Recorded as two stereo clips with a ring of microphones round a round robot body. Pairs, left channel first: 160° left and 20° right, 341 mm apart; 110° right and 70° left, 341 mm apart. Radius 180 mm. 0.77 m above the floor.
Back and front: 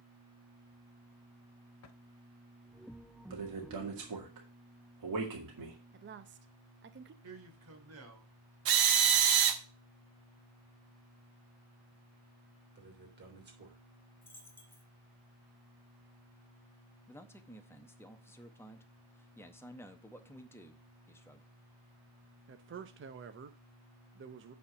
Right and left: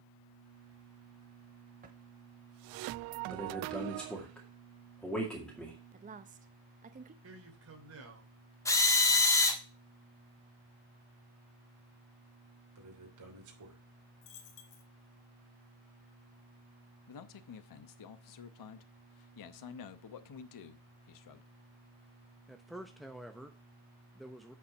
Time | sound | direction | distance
1.8 | a drawer | 130° left | 0.7 m
3.3 | a man speaking | 25° right | 2 m
5.9 | a woman speaking | 15° left | 0.6 m
7.2 | a man speaking | 20° left | 2.5 m
8.7 | a drill | 30° right | 1.4 m
12.8 | a man speaking | 35° left | 3 m
14.2 | a dropped coin | 120° right | 1.8 m
17.1 | a man speaking | 120° right | 0.7 m
22.5 | a man speaking | 25° right | 0.7 m